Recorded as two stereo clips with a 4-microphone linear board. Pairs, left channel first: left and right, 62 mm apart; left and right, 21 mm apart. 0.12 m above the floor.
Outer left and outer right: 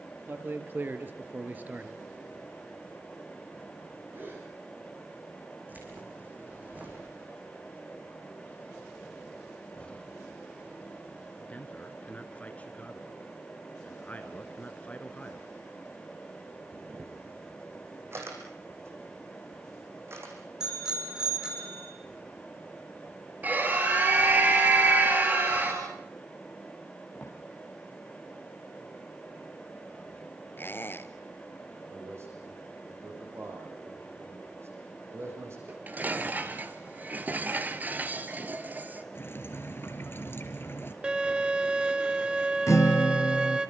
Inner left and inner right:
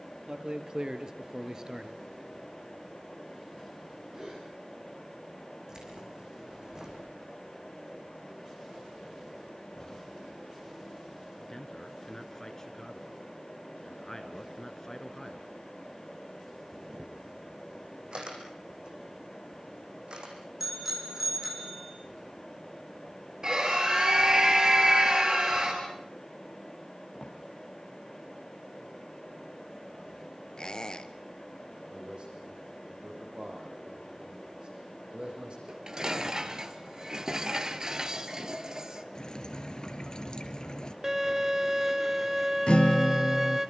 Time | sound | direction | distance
0.3 | a man speaking | 40° right (ahead or behind) | 3 m
4.1 | a gasp | 35° right (ahead or behind) | 8 m
5.7 | keys jangling | 30° right (ahead or behind) | 5 m
11.4 | a man speaking | 20° left (ahead or behind) | 2 m
16.7 | a camera shutter | 45° right (ahead or behind) | 4.5 m
20.6 | a bicycle bell | 10° right (ahead or behind) | 4 m
23.4 | a scream | 30° right (ahead or behind) | 3 m
27.1 | a drawer | 20° left (ahead or behind) | 6.5 m
30.6 | a squeak | 35° left (ahead or behind) | 1.1 m
31.9 | a man speaking | 45° right (ahead or behind) | 8 m
35.7 | dishes clattering | 30° right (ahead or behind) | 1.4 m
39.1 | dripping | 40° left (ahead or behind) | 2 m
41.0 | a violin | 15° right (ahead or behind) | 0.9 m
42.7 | a guitar | 55° left (ahead or behind) | 1.5 m